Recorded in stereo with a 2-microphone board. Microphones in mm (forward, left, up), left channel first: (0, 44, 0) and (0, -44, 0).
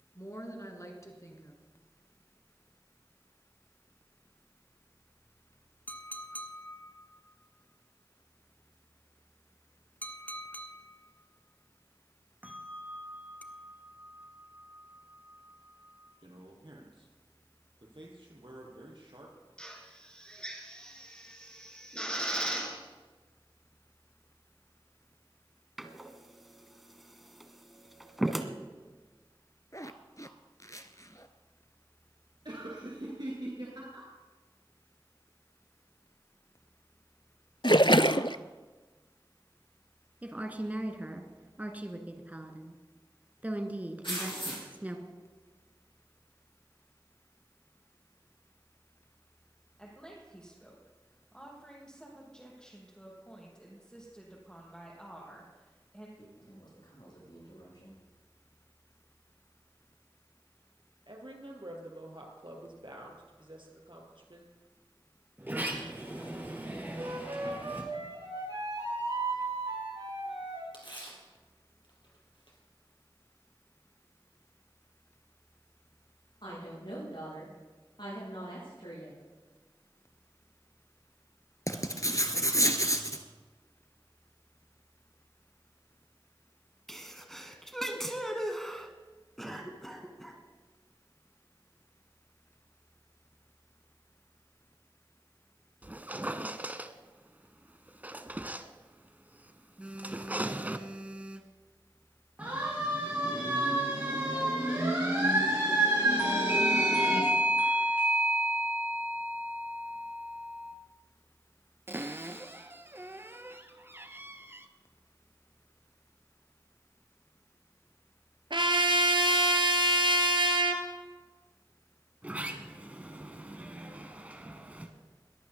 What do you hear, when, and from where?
0.1 s a woman speaking: 35° left (ahead or behind), 2.5 m
5.9 s a clink: 15° left (ahead or behind), 1.1 m
12.4 s a bell: 20° right (ahead or behind), 1.6 m
16.2 s a man speaking: 70° right (ahead or behind), 4 m
19.6 s a drill: 10° left (ahead or behind), 2 m
25.8 s a door slam: centre (ahead or behind), 1.1 m
29.7 s a zipper: 35° left (ahead or behind), 0.8 m
32.5 s laughter: 55° right (ahead or behind), 2.5 m
37.6 s a splash: 65° left (ahead or behind), 0.5 m
40.2 s a woman speaking: 20° right (ahead or behind), 1.7 m
44.0 s tearing paper: 65° left (ahead or behind), 4.5 m
49.8 s a woman speaking: 10° left (ahead or behind), 5.5 m
56.2 s a man speaking: 55° left (ahead or behind), 8 m
61.1 s a woman speaking: 65° right (ahead or behind), 3 m
65.4 s a sliding door: 20° right (ahead or behind), 3 m
67.0 s a flute: 65° right (ahead or behind), 8 m
70.7 s tearing paper: 65° left (ahead or behind), 3.5 m
76.4 s a woman speaking: 70° left (ahead or behind), 8 m
81.7 s writing: 40° left (ahead or behind), 1.2 m
86.9 s a sneeze: 5° left (ahead or behind), 1.0 m
89.4 s a cough: centre (ahead or behind), 1.8 m
95.8 s a squeak: 20° right (ahead or behind), 0.7 m
99.8 s a phone buzzing: 15° right (ahead or behind), 0.8 m
102.4 s a siren: 20° right (ahead or behind), 8 m; by 107.2 s 30° right (ahead or behind), 11 m
106.2 s a doorbell: 25° right (ahead or behind), 2.5 m
111.9 s a cupboard door: 25° right (ahead or behind), 0.9 m
118.5 s a trumpet: 65° right (ahead or behind), 1.3 m
122.2 s a sliding door: 15° right (ahead or behind), 1.2 m